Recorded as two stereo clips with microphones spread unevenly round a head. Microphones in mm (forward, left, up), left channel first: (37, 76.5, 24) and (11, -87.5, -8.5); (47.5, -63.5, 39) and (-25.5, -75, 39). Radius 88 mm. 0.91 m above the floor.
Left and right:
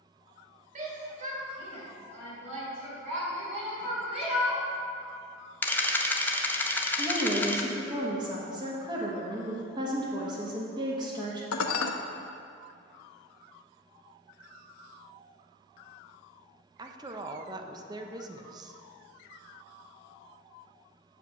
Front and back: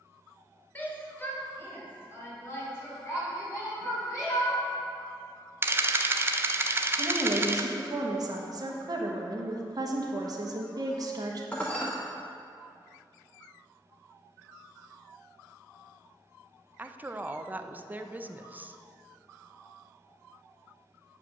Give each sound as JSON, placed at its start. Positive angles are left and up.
{"t": 0.8, "sound": "a shout", "azimuth_deg": -60, "distance_m": 3.0}
{"t": 5.6, "sound": "a camera shutter", "azimuth_deg": 170, "distance_m": 0.6}
{"t": 7.0, "sound": "a woman speaking", "azimuth_deg": -155, "distance_m": 1.2}
{"t": 11.5, "sound": "dishes clattering", "azimuth_deg": 90, "distance_m": 0.6}
{"t": 16.8, "sound": "a woman speaking", "azimuth_deg": -120, "distance_m": 0.6}